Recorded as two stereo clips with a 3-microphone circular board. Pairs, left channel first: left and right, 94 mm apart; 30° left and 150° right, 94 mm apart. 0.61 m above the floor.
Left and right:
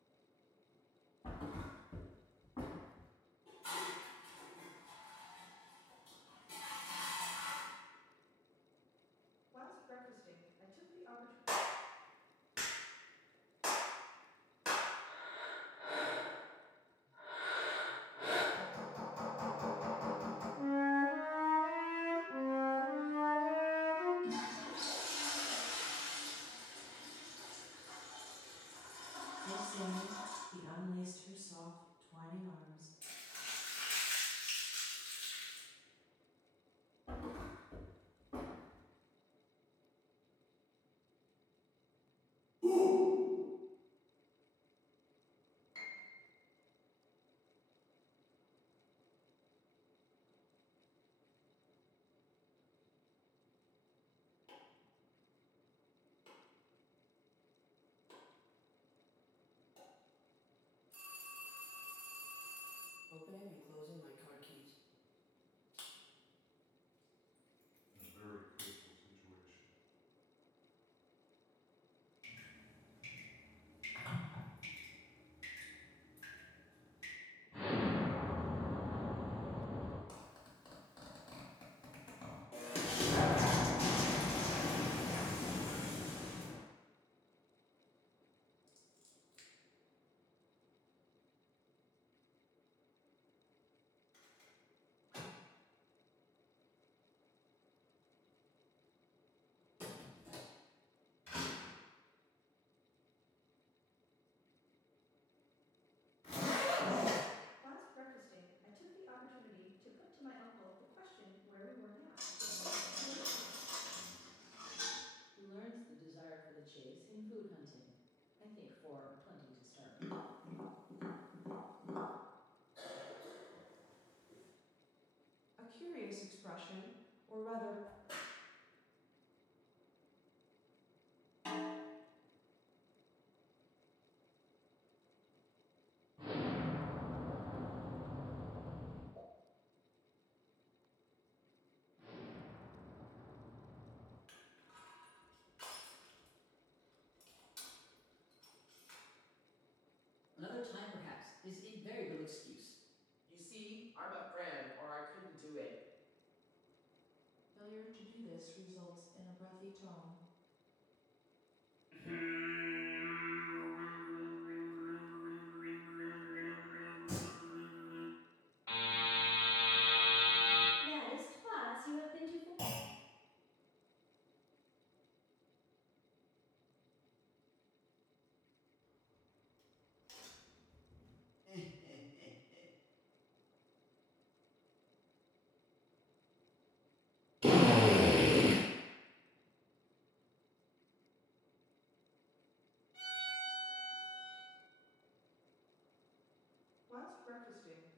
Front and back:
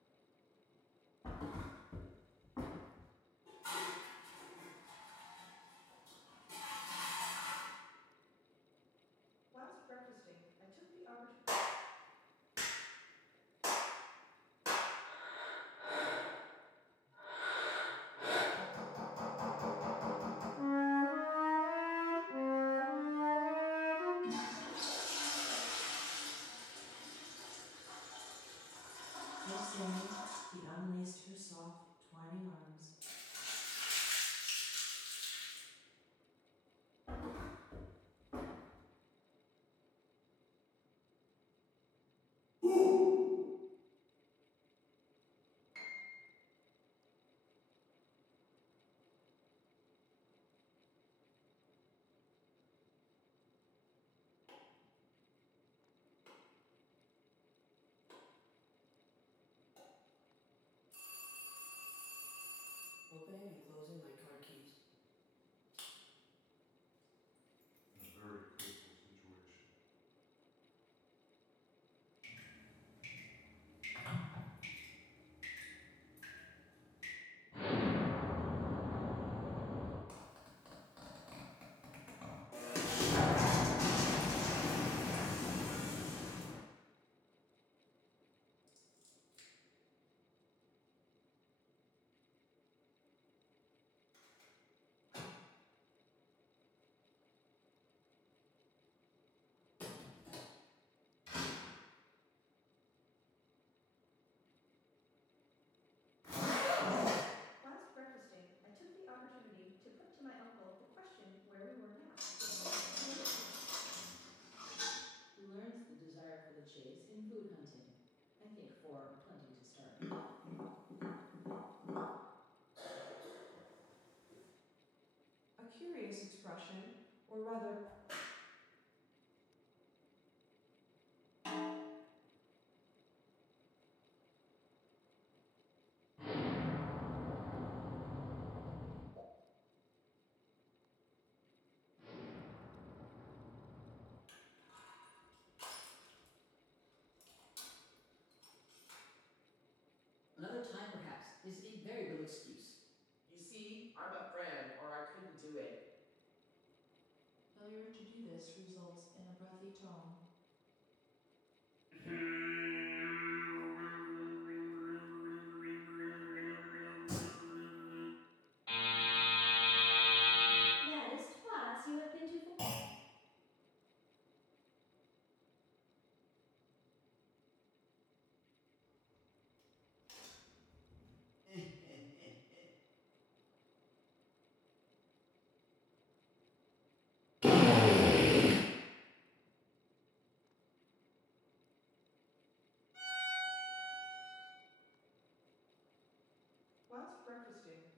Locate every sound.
1.2 s a thud: 80° left, 1.5 m
3.5 s dishes clattering: 80° left, 1.5 m
9.5 s a woman speaking: 35° left, 1.2 m
11.5 s a clap: 170° right, 0.9 m
15.1 s breathing: 90° left, 1.6 m
18.5 s hammering: 15° left, 1.3 m
20.6 s a flute: 30° right, 0.9 m
22.3 s a flute: 155° left, 0.9 m
24.2 s a toilet flushing: 35° left, 1.3 m
29.4 s a woman speaking: 85° left, 1.7 m
33.0 s crumpling: 15° left, 0.8 m
37.1 s a thud: 95° left, 1.1 m
42.6 s a shout: straight ahead, 1.3 m
45.8 s a piano: 120° left, 0.7 m
54.5 s chopping: 95° left, 0.9 m
60.9 s a phone ringing: 15° right, 0.8 m
63.1 s keys jangling: 65° left, 0.6 m
67.9 s a man speaking: 30° left, 1.5 m
72.2 s dripping: 65° left, 1.5 m
77.5 s an explosion: 5° left, 1.1 m
80.1 s a zipper: 135° left, 0.6 m
82.5 s an explosion: 90° left, 0.6 m
88.7 s scissors: 170° left, 0.7 m
94.1 s a rattle: 5° left, 1.3 m
99.8 s a squeak: 35° right, 0.6 m
101.3 s a door slam: 20° left, 1.2 m
106.2 s a zipper: 90° left, 1.2 m
107.6 s a woman speaking: 75° left, 1.1 m
112.2 s a dropped coin: 40° right, 0.6 m
115.4 s a woman speaking: 75° left, 1.2 m
120.0 s tapping: 5° right, 0.6 m
122.8 s a cough: 35° left, 1.5 m
125.6 s a woman speaking: 165° left, 0.6 m
127.8 s a crack: 105° left, 0.7 m
131.4 s a snare drum: 145° left, 1.4 m
136.2 s an explosion: 65° right, 0.7 m
139.2 s a pop: 90° left, 1.6 m
142.0 s an explosion: 50° right, 0.5 m
144.3 s crushing: 10° left, 0.6 m
150.4 s a man speaking: 70° left, 0.9 m
153.3 s a woman speaking: 80° left, 1.3 m
157.6 s a woman speaking: 45° left, 1.2 m
161.9 s singing: 155° left, 0.9 m
167.1 s singing: 30° left, 1.5 m
168.7 s a buzzer: 35° left, 1.4 m
170.8 s a woman speaking: 75° left, 1.1 m
172.6 s a clunk: 130° left, 0.9 m
178.8 s a crack: 145° left, 0.8 m
181.5 s laughter: 150° left, 0.7 m
187.4 s a drill: 75° right, 0.5 m
192.9 s a violin: 75° left, 1.8 m
196.9 s a woman speaking: 115° left, 0.9 m